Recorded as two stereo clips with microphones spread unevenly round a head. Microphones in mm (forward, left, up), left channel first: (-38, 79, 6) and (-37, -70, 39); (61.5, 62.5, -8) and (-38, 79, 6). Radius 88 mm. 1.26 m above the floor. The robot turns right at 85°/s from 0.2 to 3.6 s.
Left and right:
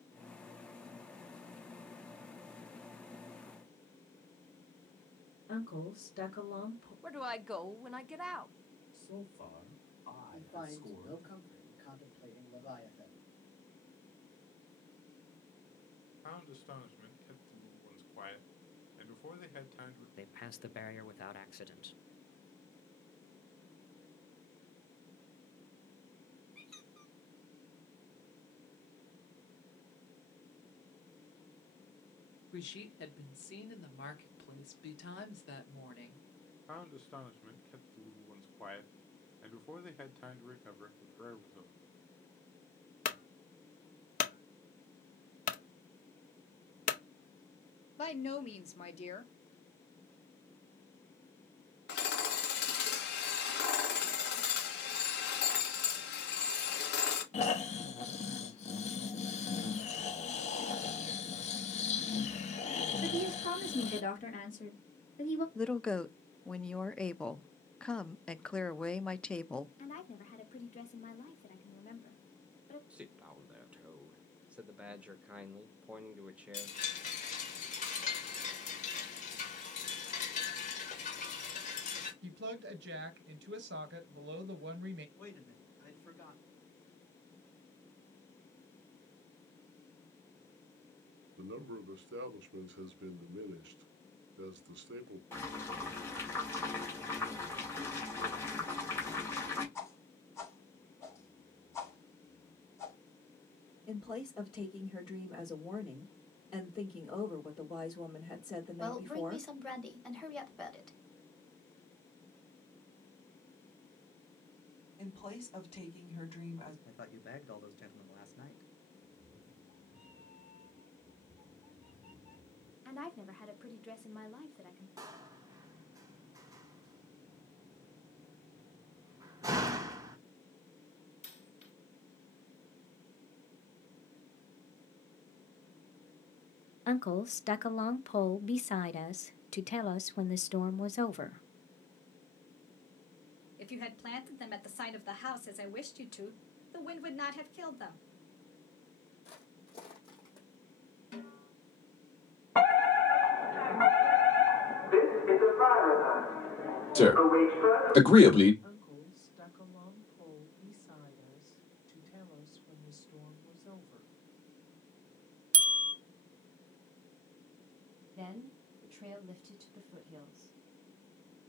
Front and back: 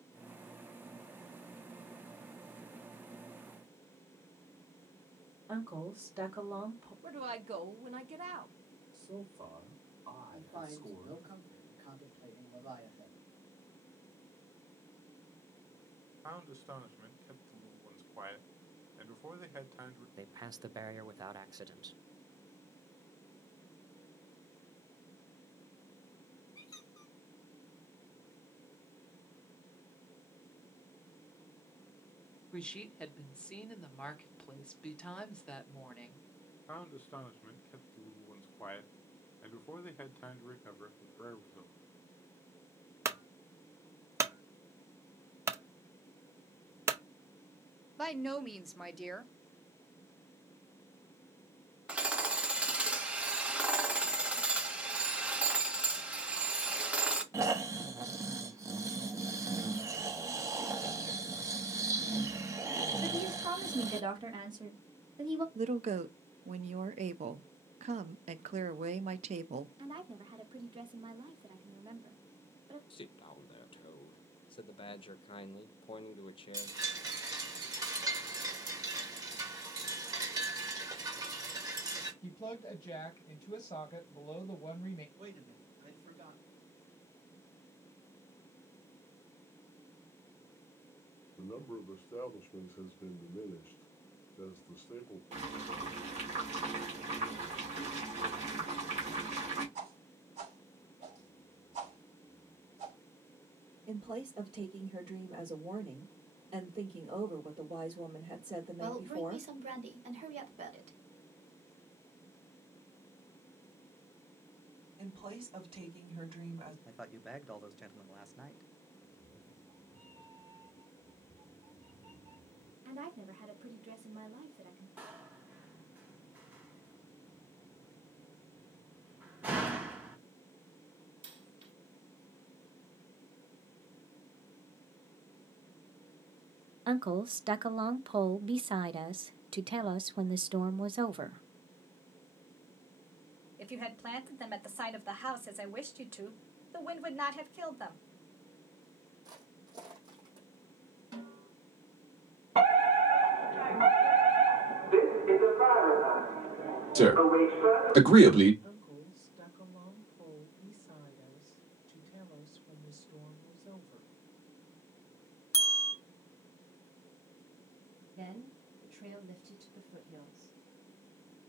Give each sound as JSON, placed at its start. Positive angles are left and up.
{"t": 5.5, "sound": "a woman speaking", "azimuth_deg": 115, "distance_m": 1.9}
{"t": 7.0, "sound": "a woman speaking", "azimuth_deg": 180, "distance_m": 0.7}
{"t": 8.9, "sound": "a man speaking", "azimuth_deg": 125, "distance_m": 2.0}
{"t": 10.3, "sound": "a man speaking", "azimuth_deg": 135, "distance_m": 2.5}
{"t": 16.2, "sound": "a man speaking", "azimuth_deg": 105, "distance_m": 1.1}
{"t": 20.2, "sound": "a man speaking", "azimuth_deg": 120, "distance_m": 0.5}
{"t": 26.6, "sound": "a squeak", "azimuth_deg": -20, "distance_m": 0.6}
{"t": 32.5, "sound": "a woman speaking", "azimuth_deg": 70, "distance_m": 1.2}
{"t": 36.7, "sound": "a man speaking", "azimuth_deg": 30, "distance_m": 0.5}
{"t": 43.0, "sound": "a clunk", "azimuth_deg": 125, "distance_m": 0.6}
{"t": 48.0, "sound": "a woman speaking", "azimuth_deg": 75, "distance_m": 0.8}
{"t": 51.9, "sound": "hammering", "azimuth_deg": 90, "distance_m": 1.1}
{"t": 57.3, "sound": "snoring", "azimuth_deg": 135, "distance_m": 0.8}
{"t": 63.0, "sound": "a woman speaking", "azimuth_deg": 125, "distance_m": 1.8}
{"t": 65.5, "sound": "a woman speaking", "azimuth_deg": 170, "distance_m": 0.5}
{"t": 69.8, "sound": "a woman speaking", "azimuth_deg": 130, "distance_m": 1.3}
{"t": 72.9, "sound": "a man speaking", "azimuth_deg": 0, "distance_m": 0.5}
{"t": 76.5, "sound": "a chime", "azimuth_deg": 130, "distance_m": 1.5}
{"t": 82.2, "sound": "a woman speaking", "azimuth_deg": -70, "distance_m": 0.8}
{"t": 85.2, "sound": "a man speaking", "azimuth_deg": 165, "distance_m": 3.0}
{"t": 91.4, "sound": "a man speaking", "azimuth_deg": -85, "distance_m": 0.7}
{"t": 95.3, "sound": "boiling", "azimuth_deg": 165, "distance_m": 2.5}
{"t": 99.8, "sound": "a whoosh", "azimuth_deg": 165, "distance_m": 4.0}
{"t": 103.9, "sound": "a woman speaking", "azimuth_deg": 150, "distance_m": 4.0}
{"t": 108.8, "sound": "a woman speaking", "azimuth_deg": 175, "distance_m": 1.7}
{"t": 115.0, "sound": "a woman speaking", "azimuth_deg": 145, "distance_m": 4.0}
{"t": 116.8, "sound": "a man speaking", "azimuth_deg": 80, "distance_m": 0.9}
{"t": 119.0, "sound": "a cat meowing", "azimuth_deg": 145, "distance_m": 4.5}
{"t": 122.8, "sound": "a woman speaking", "azimuth_deg": 175, "distance_m": 0.8}
{"t": 125.0, "sound": "a door slam", "azimuth_deg": -130, "distance_m": 0.5}
{"t": 131.2, "sound": "a dropped coin", "azimuth_deg": 145, "distance_m": 4.5}
{"t": 136.9, "sound": "a woman speaking", "azimuth_deg": 130, "distance_m": 0.6}
{"t": 143.6, "sound": "a woman speaking", "azimuth_deg": 105, "distance_m": 1.7}
{"t": 149.2, "sound": "footsteps", "azimuth_deg": 140, "distance_m": 2.0}
{"t": 151.1, "sound": "a snare drum", "azimuth_deg": 135, "distance_m": 3.0}
{"t": 152.6, "sound": "a fire alarm", "azimuth_deg": 160, "distance_m": 2.5}
{"t": 156.9, "sound": "a man speaking", "azimuth_deg": 145, "distance_m": 2.5}
{"t": 158.6, "sound": "a woman speaking", "azimuth_deg": 160, "distance_m": 2.5}
{"t": 165.5, "sound": "a bell", "azimuth_deg": -55, "distance_m": 0.6}
{"t": 168.2, "sound": "a woman speaking", "azimuth_deg": -155, "distance_m": 1.1}